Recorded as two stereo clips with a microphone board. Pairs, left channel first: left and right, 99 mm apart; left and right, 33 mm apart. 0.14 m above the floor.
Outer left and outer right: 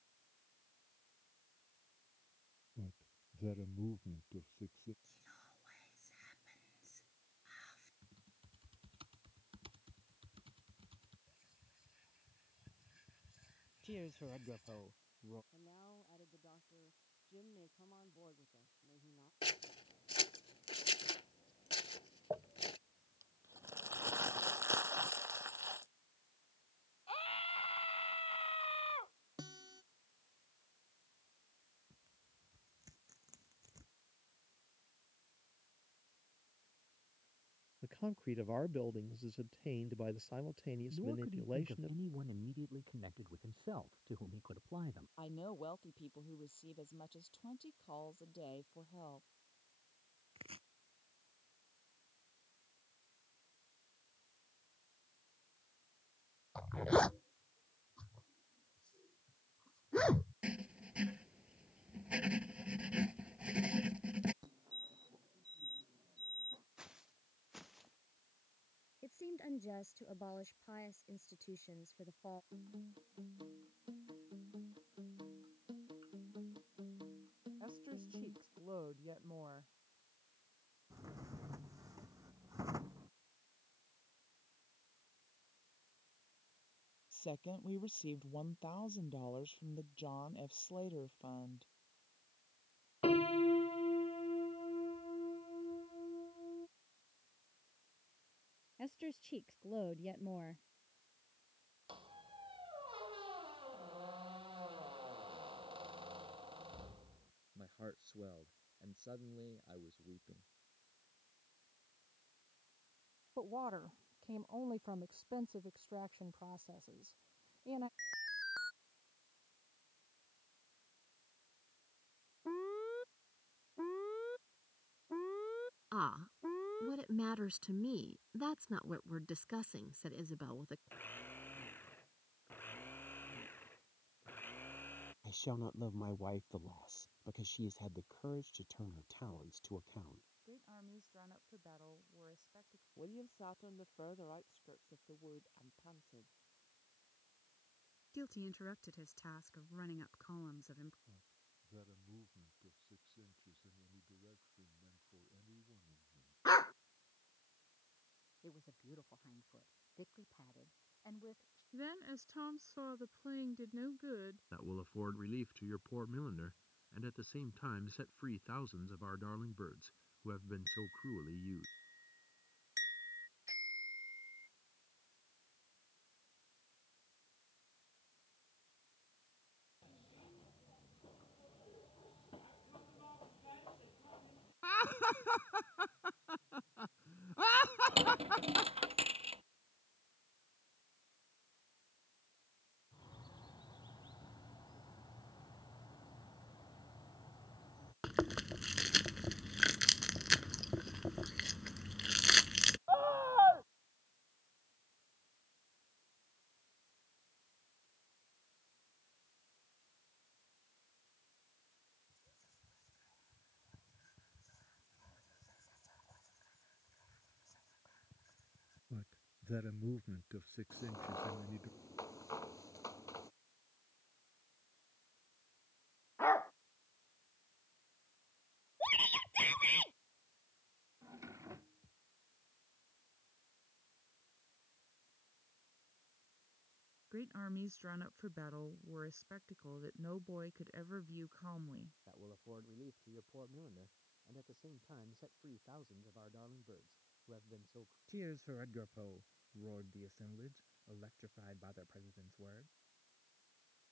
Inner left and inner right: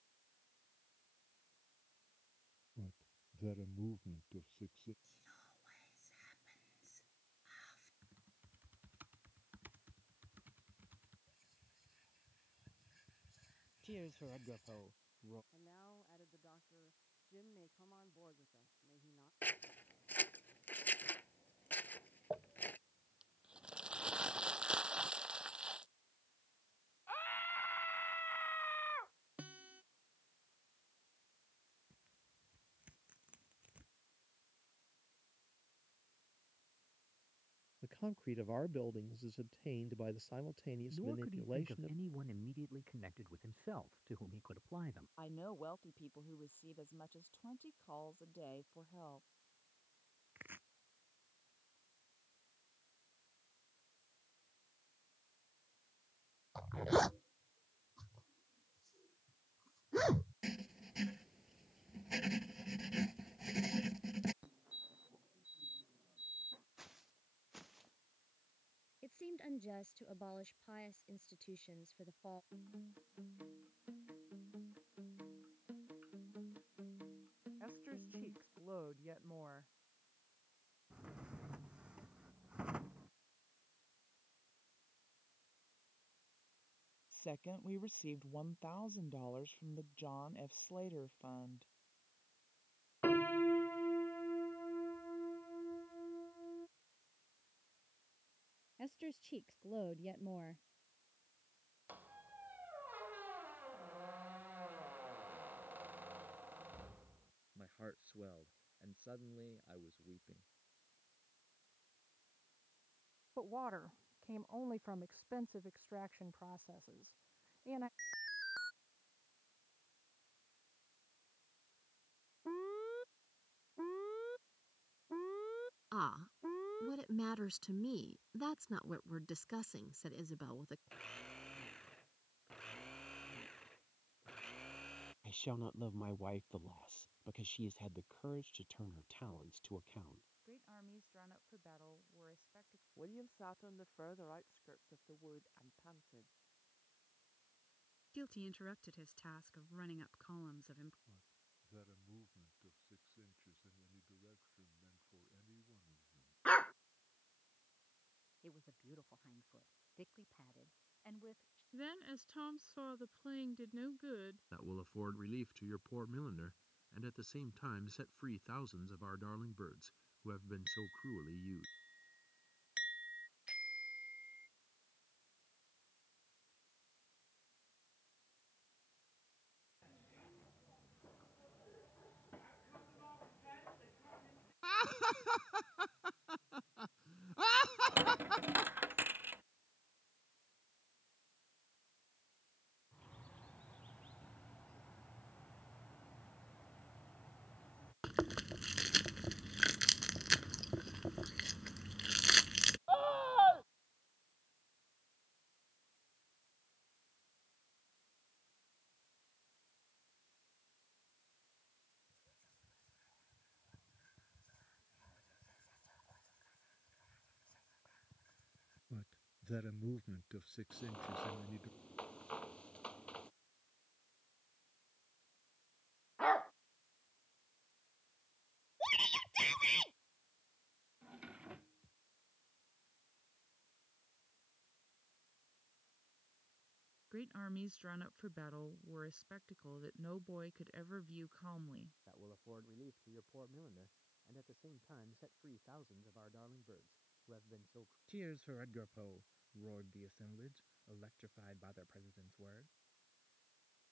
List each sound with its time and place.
2.8 s a man speaking: 5° right (ahead or behind); by 4.9 s 30° left (ahead or behind)
5.0 s whispering: centre (ahead or behind)
8.0 s typing on a keyboard: 65° right (ahead or behind)
11.3 s whispering: 5° right (ahead or behind)
13.8 s a man speaking: centre (ahead or behind)
15.5 s a man speaking: 70° left (ahead or behind)
19.4 s scissors: 70° left (ahead or behind)
22.3 s crumpling: 25° right (ahead or behind)
27.1 s a scream: 75° left (ahead or behind)
29.4 s a guitar: 45° right (ahead or behind)
31.9 s tearing paper: 35° right (ahead or behind)
37.8 s a man speaking: 5° right (ahead or behind)
40.9 s a man speaking: 50° right (ahead or behind)
45.2 s a woman speaking: 65° left (ahead or behind)
50.4 s chopping: 70° right (ahead or behind)
56.5 s a zipper: 10° left (ahead or behind)
60.4 s writing: 10° right (ahead or behind)
64.4 s a fire alarm: 40° right (ahead or behind)
66.8 s footsteps: 10° right (ahead or behind); by 68.0 s centre (ahead or behind)
69.0 s a woman speaking: 30° left (ahead or behind)
72.5 s a guitar: 50° right (ahead or behind)
77.6 s a woman speaking: 55° right (ahead or behind)
80.9 s a drawer: 35° right (ahead or behind)
87.1 s a woman speaking: 60° left (ahead or behind)
93.0 s a piano: 80° left
98.8 s a woman speaking: 5° left (ahead or behind)
101.9 s a squeak: 60° right (ahead or behind)
107.5 s a man speaking: 50° right (ahead or behind)
113.4 s a woman speaking: 60° right (ahead or behind)
118.0 s an alarm: 5° right (ahead or behind)
122.5 s an alarm: 10° left (ahead or behind)
125.9 s a woman speaking: 10° right (ahead or behind)
130.9 s a blender: 20° left (ahead or behind)
135.2 s a woman speaking: 40° left (ahead or behind)
140.4 s a woman speaking: 45° right (ahead or behind)
143.0 s a woman speaking: 75° left (ahead or behind)
148.1 s a woman speaking: 30° left (ahead or behind)
151.1 s a man speaking: 55° right (ahead or behind)
156.4 s a dog barking: 45° left (ahead or behind)
158.4 s a woman speaking: 35° left (ahead or behind)
161.7 s a woman speaking: 30° right (ahead or behind)
164.5 s a man speaking: 15° left (ahead or behind)
170.7 s a clink: 35° right (ahead or behind)
173.5 s a bicycle bell: 30° right (ahead or behind)
179.8 s a zipper: 65° left (ahead or behind)
184.6 s laughter: 20° left (ahead or behind)
187.9 s a dropped coin: 80° right
192.9 s a bird: 45° left (ahead or behind)
198.0 s chewing: centre (ahead or behind)
202.9 s a scream: 25° right (ahead or behind)
212.1 s whispering: 35° left (ahead or behind)
218.9 s a man speaking: 20° right (ahead or behind)
220.7 s a crack: 35° left (ahead or behind)
226.2 s a dog barking: 25° left (ahead or behind)
228.8 s a shout: 20° left (ahead or behind)
231.0 s a drawer: 30° right (ahead or behind)
237.1 s a woman speaking: 30° right (ahead or behind)
242.1 s a man speaking: 50° right (ahead or behind)
248.1 s a man speaking: 35° right (ahead or behind)